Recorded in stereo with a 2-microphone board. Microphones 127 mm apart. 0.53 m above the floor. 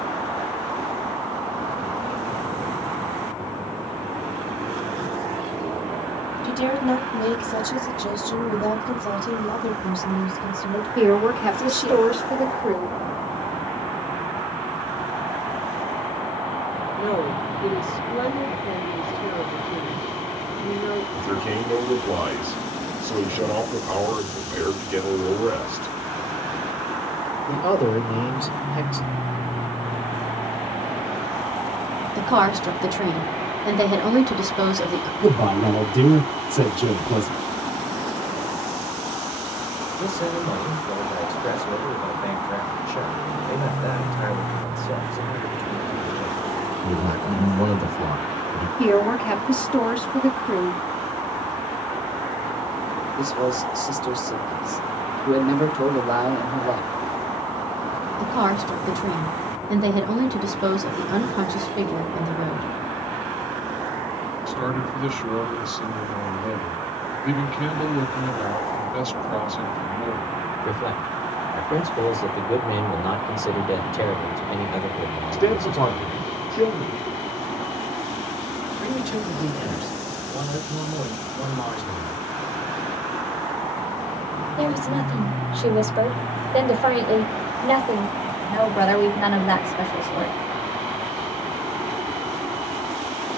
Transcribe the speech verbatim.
She dared not make such a suggestion without consulting another person who was concerned. Here were kept the stores for the crew. No, it is splendid and it is terrible too. You know... There came no replies, so he shut off the power and prepared to get a little rest. The other name's Hexen. The car struck the train, and they had only to dispose of the... Goodbye, Ronald, dear, said Joe pleasantly. This ceremony, whether by expressway or by backdraft check, they left that entirely to themselves and never communicated with. They weren't even one of the flock. Here were kept the stores for the crew. This was Sister Sylvia's, who had never told a lie in her life. The car struck the train, and they had only to dispose of the unconscious figure in the road. Started for the shore with a single-man boat, leaving Campbell looking about for the best crossing from nowhere. Reflect. Our principle is that the good man will not consider death terrible to any other good man. Stands apart from him. Kill me. Bring me two complete dinners. One Earth normal and one Mars normal. There is nothing, she whispered. Then defiantly, nothing. No, brother, we've none of that special sort.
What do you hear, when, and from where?
6.4 s a woman speaking: 40° left (ahead or behind), 0.9 m
10.9 s a woman speaking: 20° right (ahead or behind), 1.3 m
17.0 s a woman speaking: 35° left (ahead or behind), 0.9 m
21.1 s a man speaking: 15° right (ahead or behind), 1.4 m
27.5 s a man speaking: 40° left (ahead or behind), 1.2 m
32.1 s a woman speaking: 30° right (ahead or behind), 0.9 m
35.2 s a man speaking: 40° right (ahead or behind), 1.6 m
40.0 s a man speaking: 25° left (ahead or behind), 1.2 m
46.8 s a man speaking: 55° right (ahead or behind), 1.9 m
48.8 s a woman speaking: 10° left (ahead or behind), 0.6 m
53.2 s a man speaking: 35° right (ahead or behind), 1.3 m
58.2 s a woman speaking: 30° right (ahead or behind), 1.0 m
64.5 s a man speaking: 5° right (ahead or behind), 1.2 m
70.7 s a man speaking: 25° left (ahead or behind), 1.0 m
75.3 s a man speaking: 30° left (ahead or behind), 0.7 m
78.8 s a man speaking: 5° right (ahead or behind), 1.8 m
84.6 s a woman speaking: 50° right (ahead or behind), 1.2 m
88.5 s a woman speaking: 20° left (ahead or behind), 0.9 m